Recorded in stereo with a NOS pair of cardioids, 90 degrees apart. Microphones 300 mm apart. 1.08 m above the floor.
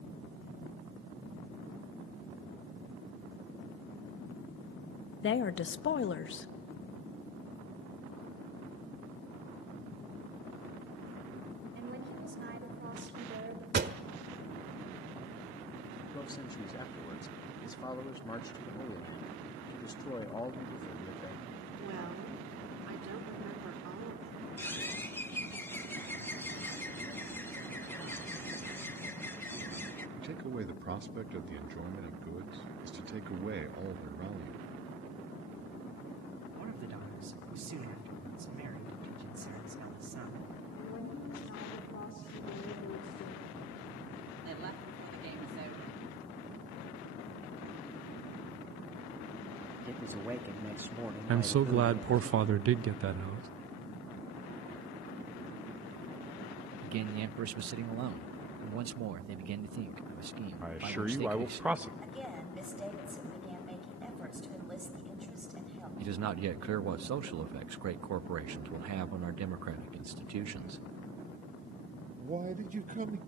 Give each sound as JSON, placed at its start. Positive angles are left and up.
{"t": 5.2, "sound": "a woman speaking", "azimuth_deg": 40, "distance_m": 1.2}
{"t": 11.8, "sound": "a woman speaking", "azimuth_deg": -40, "distance_m": 5.0}
{"t": 13.7, "sound": "a pop", "azimuth_deg": -35, "distance_m": 1.6}
{"t": 16.1, "sound": "a man speaking", "azimuth_deg": 15, "distance_m": 1.9}
{"t": 21.7, "sound": "a woman speaking", "azimuth_deg": -60, "distance_m": 3.0}
{"t": 24.6, "sound": "a bird", "azimuth_deg": 5, "distance_m": 0.8}
{"t": 30.2, "sound": "a man speaking", "azimuth_deg": -40, "distance_m": 1.3}
{"t": 36.5, "sound": "a man speaking", "azimuth_deg": -65, "distance_m": 2.5}
{"t": 40.8, "sound": "a woman speaking", "azimuth_deg": 55, "distance_m": 4.0}
{"t": 44.5, "sound": "a woman speaking", "azimuth_deg": -50, "distance_m": 3.0}
{"t": 49.9, "sound": "a man speaking", "azimuth_deg": -5, "distance_m": 1.5}
{"t": 51.3, "sound": "a man speaking", "azimuth_deg": -50, "distance_m": 0.7}
{"t": 56.8, "sound": "a man speaking", "azimuth_deg": -60, "distance_m": 0.6}
{"t": 60.6, "sound": "a man speaking", "azimuth_deg": -5, "distance_m": 1.1}
{"t": 62.0, "sound": "a woman speaking", "azimuth_deg": 0, "distance_m": 6.5}
{"t": 66.0, "sound": "a man speaking", "azimuth_deg": -65, "distance_m": 1.2}
{"t": 72.2, "sound": "a man speaking", "azimuth_deg": -25, "distance_m": 1.2}